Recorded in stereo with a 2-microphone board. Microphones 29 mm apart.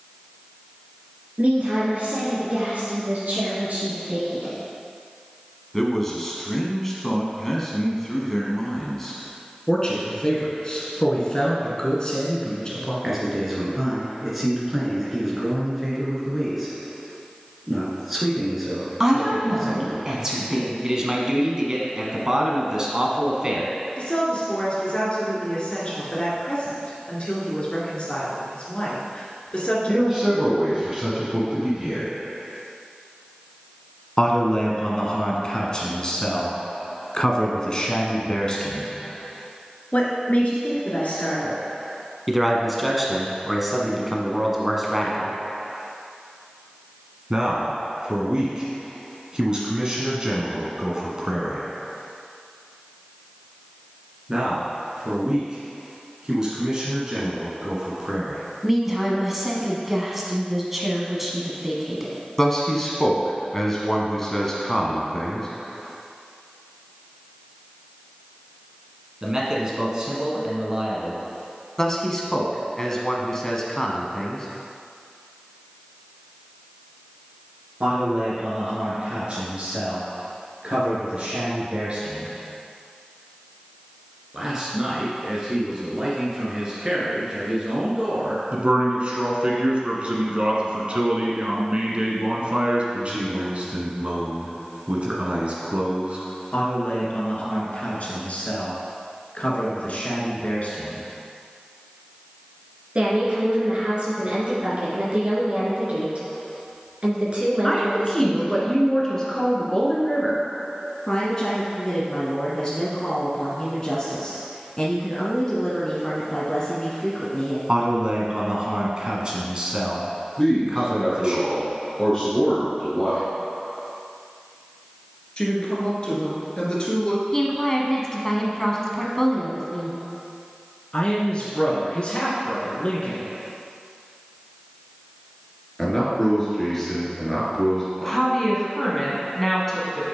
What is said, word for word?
Meantime, I sat aghast in the chair which he had vacated. There was a strange thought passing through their minds. Fortunate we favoured us, for we found a good sandy beach upon. As the days went by, it seemed plain that he was growing in favour with Louise. Not sweepingly so. I don't know, answered Bill. It is my duty to get at the bottom of this awful affair. Isolde's forest was absolutely essential, but at present, until he was reconciled with his wife, the subject... There are several ways for such a book to begin. Otto lay upon the hard couch in his cell, covered with a shaggy bearskin. What made you think that I started? Either I've misjudged him, or he's suddenly become the world's worst radical. Now, for a week, he was Commissioner General of Gopher Prairie. Now, for a week, he was Commissioner General of Gopher Prairie. Meantime, I sank aghast into the chair which he had vacated. Thus he spoke, as one who says common things. The method is both simple and reliable. Thus he spoke, as one who says common things. Otto lay upon the hard couch in his cell, covered with a shaggy bearskin. Last night, as he was alighting from his carriage at his own door... The burning of straw figures representing the gods of fertility on May Day bonfires. She moused and moaned, with her eyes closed. Otto lay upon the hard couch in his cell, covered with a shaggy bearskin. Daddy came from the house with an empty bucket and met the young man at the gate. And the two went I toward the cave. I hear what you mortals call the Golden River. Crime which I have committed, my lord, has no call upon human justice, and you can only deliver me from it by blessing me frequently. Otto lay upon the hard couch in his cell. These, covered after with all, are subordinate to life. She had come up to him, and the two looked... He inquired next if I had brought his portfolio with me. I am his brother, his half-brother, Lincoln. And up rose Jason, and up rose... Howbeit Herman now took the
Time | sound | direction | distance
1.4 | a woman speaking | 50° right (ahead or behind) | 2.0 m
5.7 | a man speaking | 10° left (ahead or behind) | 1.2 m
9.7 | a man speaking | 30° left (ahead or behind) | 1.9 m
13.0 | a man speaking | 5° right (ahead or behind) | 2.5 m
19.0 | a woman speaking | 20° right (ahead or behind) | 1.7 m
20.8 | a man speaking | 25° right (ahead or behind) | 1.2 m
24.0 | a woman speaking | 40° left (ahead or behind) | 2.5 m
29.9 | a man speaking | 15° right (ahead or behind) | 1.8 m
34.2 | a man speaking | 30° left (ahead or behind) | 1.4 m
39.9 | a woman speaking | 55° left (ahead or behind) | 2.5 m
42.3 | a man speaking | 5° right (ahead or behind) | 1.3 m
47.3 | a man speaking | 30° right (ahead or behind) | 1.4 m
54.3 | a man speaking | 25° right (ahead or behind) | 1.8 m
58.6 | a woman speaking | 10° right (ahead or behind) | 1.3 m
62.4 | a man speaking | 10° left (ahead or behind) | 1.0 m
69.2 | a man speaking | 25° right (ahead or behind) | 1.4 m
71.8 | a man speaking | 15° left (ahead or behind) | 1.0 m
77.8 | a man speaking | 40° right (ahead or behind) | 2.5 m
84.3 | a man speaking | 20° right (ahead or behind) | 2 m
88.5 | a man speaking | 40° right (ahead or behind) | 1.4 m
92.9 | a man speaking | 45° right (ahead or behind) | 1.8 m
96.5 | a man speaking | 50° left (ahead or behind) | 2 m
103.0 | a woman speaking | 40° right (ahead or behind) | 3 m
107.6 | a woman speaking | 15° left (ahead or behind) | 1.8 m
111.1 | a woman speaking | 20° left (ahead or behind) | 1.4 m
117.7 | a man speaking | 30° right (ahead or behind) | 1.6 m
120.4 | a man speaking | 10° left (ahead or behind) | 2 m
125.4 | a woman speaking | 30° left (ahead or behind) | 2.5 m
127.3 | a woman speaking | 15° left (ahead or behind) | 1.1 m
130.9 | a man speaking | 35° left (ahead or behind) | 1.8 m
135.8 | a man speaking | 10° left (ahead or behind) | 3 m
138.0 | a woman speaking | 10° left (ahead or behind) | 1.6 m